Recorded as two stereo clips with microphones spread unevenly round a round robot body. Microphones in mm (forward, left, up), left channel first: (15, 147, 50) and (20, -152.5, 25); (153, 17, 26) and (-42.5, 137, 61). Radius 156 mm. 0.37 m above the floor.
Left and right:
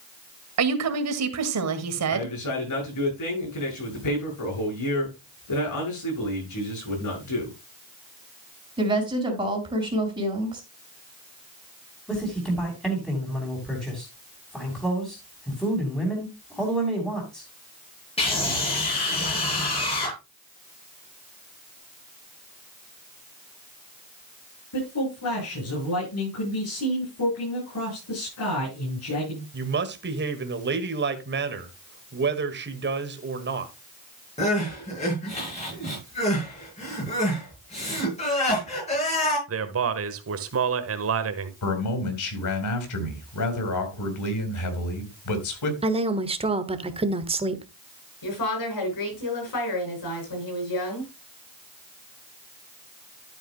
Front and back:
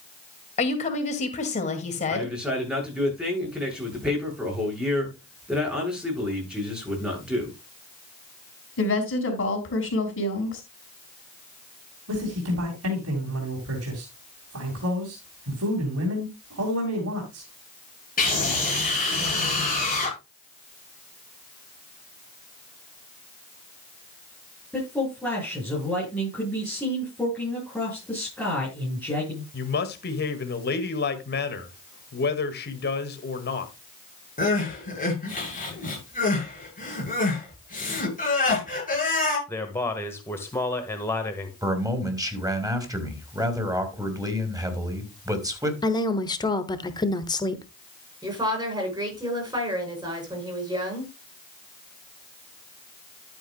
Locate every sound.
0.6 s a woman speaking: 85° right, 1.9 m
2.1 s a man speaking: 60° left, 9.5 m
8.8 s a woman speaking: 15° right, 4 m
12.1 s a man speaking: straight behind, 3 m
18.2 s a scream: 20° left, 7 m
24.7 s a man speaking: 50° left, 7.5 m
29.5 s a woman speaking: 50° right, 1.7 m
34.4 s crying: 20° left, 7 m
39.5 s a man speaking: 100° right, 1.3 m
41.6 s a man speaking: 70° left, 3 m
45.8 s a woman speaking: 55° right, 1.1 m
48.2 s a woman speaking: 75° left, 8 m